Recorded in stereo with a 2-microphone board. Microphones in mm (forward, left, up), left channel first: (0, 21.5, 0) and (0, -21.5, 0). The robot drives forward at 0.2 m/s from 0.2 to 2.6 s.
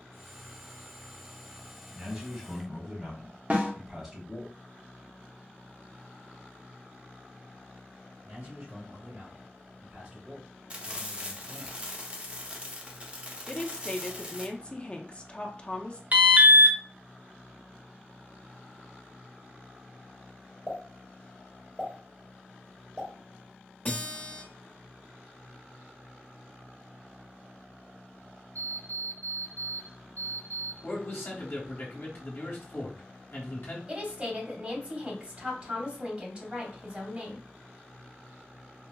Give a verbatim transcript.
And as he was going over the mountain, he passed a wolf. And as he was going over the mountain, he passed a wolf. It is stated that Nancy Hanks taught Thomas Word was sent of their predicament to the nearest fort, and Lieutenant... It is stated that Nancy Hanks taught Thomas Lincoln to write his own name.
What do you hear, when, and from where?
1.9 s a man speaking: 15° right (ahead or behind), 1.4 m
3.5 s a snare drum: 35° right (ahead or behind), 0.8 m
8.2 s a man speaking: 50° right (ahead or behind), 1.8 m
10.7 s frying: 25° right (ahead or behind), 0.7 m
13.5 s a woman speaking: 25° left (ahead or behind), 0.5 m
16.1 s an alarm: 30° right (ahead or behind), 0.5 m
20.7 s a pop: 25° right (ahead or behind), 2 m
23.9 s a guitar: 40° left (ahead or behind), 1.2 m
28.6 s an alarm clock: 30° left (ahead or behind), 0.8 m
30.8 s a man speaking: 70° left (ahead or behind), 1.2 m
33.9 s a woman speaking: 25° right (ahead or behind), 1.7 m